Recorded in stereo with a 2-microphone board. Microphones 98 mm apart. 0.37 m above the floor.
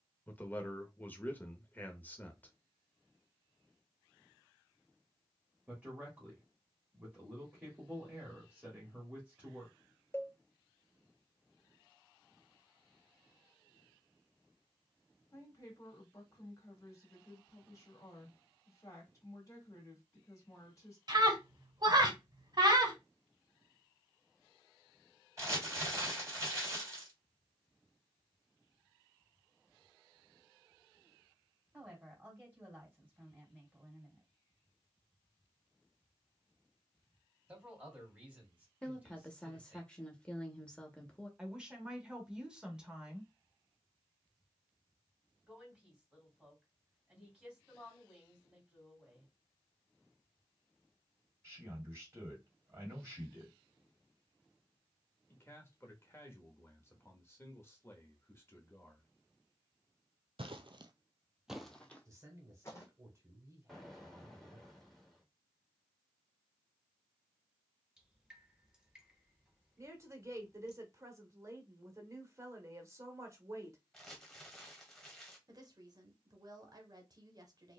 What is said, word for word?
But the letter was written and sent. But directly, with a little capable air of setting her wits to work. Plain paper or buckram covers of a good publisher are, in fact, more decorative because more artistic. Ah! Wah! Ah! However, I'll get you a license from Aunt Maple in a minute. Several other reasons. Philip had the satisfaction of feeling himself important. I wish I might help you sometime. Go in peace, little folk. And he kissed them on the wings, and they flew away. She understood. I know she did. He cast but a casual glance upon the single slave who stood guard. Descending a step or two, he had near to the gate that is at present laden with a new felony of so much weight. For this reason, the will I read to you yesterday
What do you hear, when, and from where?
0.3 s a man speaking: 20° left (ahead or behind), 0.8 m
5.7 s a man speaking: 15° right (ahead or behind), 1.7 m
10.1 s a cowbell: 25° left (ahead or behind), 0.7 m
15.3 s a woman speaking: 35° left (ahead or behind), 1.8 m
21.1 s a scream: 45° right (ahead or behind), 1.3 m
25.4 s crumpling: 30° right (ahead or behind), 2.5 m
31.7 s a woman speaking: 20° right (ahead or behind), 2.5 m
37.5 s a man speaking: 15° right (ahead or behind), 2.5 m
38.8 s a woman speaking: 10° left (ahead or behind), 0.8 m
41.4 s a woman speaking: 10° right (ahead or behind), 1.1 m
45.5 s a woman speaking: 10° right (ahead or behind), 2.5 m
51.4 s a man speaking: 30° right (ahead or behind), 2.5 m
55.3 s a man speaking: 25° left (ahead or behind), 1.1 m
60.4 s footsteps: 65° right (ahead or behind), 0.7 m; by 62.9 s 30° left (ahead or behind), 1.4 m
62.0 s a man speaking: 30° right (ahead or behind), 1.2 m
63.7 s an explosion: 5° left (ahead or behind), 1.2 m
68.0 s dripping: 10° right (ahead or behind), 2.5 m
69.8 s a woman speaking: 30° right (ahead or behind), 1.0 m
73.9 s crumpling: 5° left (ahead or behind), 1.1 m
75.5 s a woman speaking: 40° right (ahead or behind), 1.1 m